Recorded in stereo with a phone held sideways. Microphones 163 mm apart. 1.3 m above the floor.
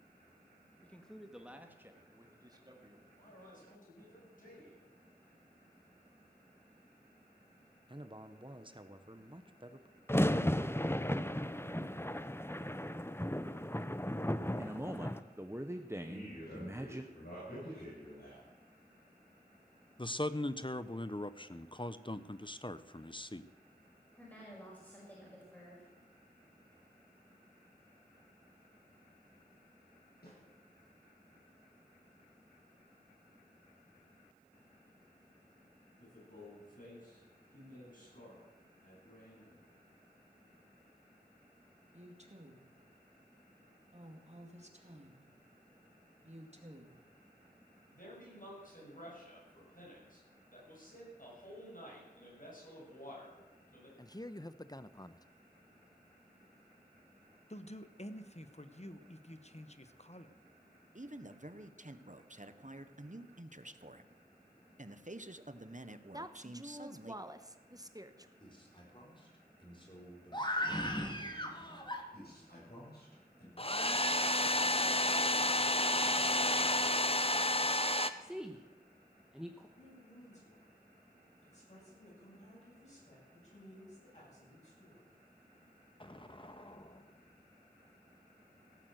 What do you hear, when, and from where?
0.8 s a man speaking: 10° left (ahead or behind), 1.3 m; by 3.1 s 30° right (ahead or behind), 2.5 m
3.2 s a man speaking: 55° left (ahead or behind), 7.5 m
7.9 s a man speaking: 30° right (ahead or behind), 1.0 m
10.1 s a crack: 15° left (ahead or behind), 0.5 m
14.6 s a man speaking: 15° right (ahead or behind), 0.7 m
16.0 s a man speaking: 70° left (ahead or behind), 6 m
20.0 s a man speaking: 30° left (ahead or behind), 0.5 m
24.2 s a woman speaking: 10° left (ahead or behind), 5 m
30.2 s a snare drum: 70° left (ahead or behind), 10 m
36.0 s a man speaking: 55° left (ahead or behind), 9.5 m
41.9 s a woman speaking: 40° right (ahead or behind), 2 m
47.9 s a man speaking: 55° left (ahead or behind), 7 m
54.0 s a man speaking: 25° left (ahead or behind), 0.6 m
57.5 s a man speaking: 40° left (ahead or behind), 0.9 m
61.0 s a man speaking: 50° right (ahead or behind), 0.8 m
66.1 s a woman speaking: 20° right (ahead or behind), 0.9 m
68.4 s a man speaking: 30° left (ahead or behind), 4 m
70.3 s a scream: 25° left (ahead or behind), 2.5 m
72.1 s a man speaking: 75° left (ahead or behind), 8 m
73.6 s a hair dryer: 35° left (ahead or behind), 0.7 m
78.2 s a woman speaking: 5° right (ahead or behind), 0.9 m
79.8 s a woman speaking: 45° left (ahead or behind), 9 m
86.0 s an explosion: 30° left (ahead or behind), 0.8 m